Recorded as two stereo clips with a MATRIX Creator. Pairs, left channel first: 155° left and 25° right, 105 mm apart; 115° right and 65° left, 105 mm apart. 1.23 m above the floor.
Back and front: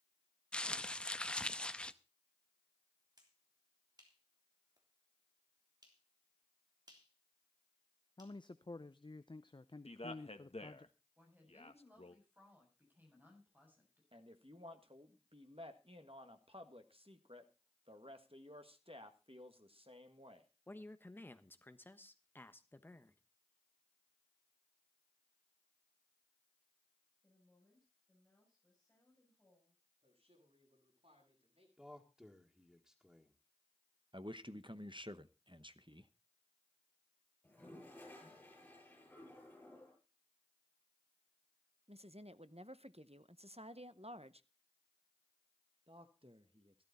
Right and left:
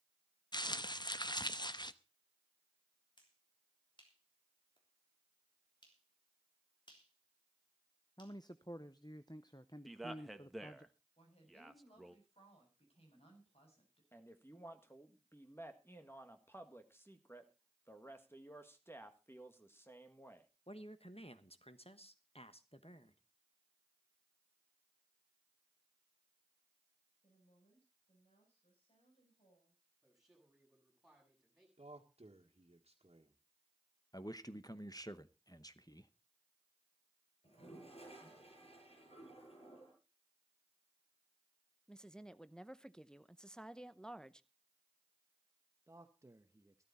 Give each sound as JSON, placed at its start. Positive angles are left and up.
{"t": 0.5, "sound": "crumpling", "azimuth_deg": -125, "distance_m": 0.6}
{"t": 3.2, "sound": "a finger snap", "azimuth_deg": -70, "distance_m": 3.5}
{"t": 8.2, "sound": "a man speaking", "azimuth_deg": -160, "distance_m": 0.6}
{"t": 9.8, "sound": "a man speaking", "azimuth_deg": 160, "distance_m": 1.5}
{"t": 11.2, "sound": "a woman speaking", "azimuth_deg": -95, "distance_m": 7.0}
{"t": 14.1, "sound": "a man speaking", "azimuth_deg": -45, "distance_m": 1.8}
{"t": 20.7, "sound": "a woman speaking", "azimuth_deg": -135, "distance_m": 1.2}
{"t": 27.2, "sound": "a woman speaking", "azimuth_deg": -120, "distance_m": 8.0}
{"t": 30.0, "sound": "a man speaking", "azimuth_deg": -20, "distance_m": 7.5}
{"t": 31.8, "sound": "a man speaking", "azimuth_deg": 60, "distance_m": 1.8}
{"t": 34.1, "sound": "a man speaking", "azimuth_deg": -60, "distance_m": 0.8}
{"t": 37.4, "sound": "a toilet flushing", "azimuth_deg": -125, "distance_m": 9.0}
{"t": 41.9, "sound": "a woman speaking", "azimuth_deg": -30, "distance_m": 0.8}
{"t": 45.9, "sound": "a man speaking", "azimuth_deg": 5, "distance_m": 1.1}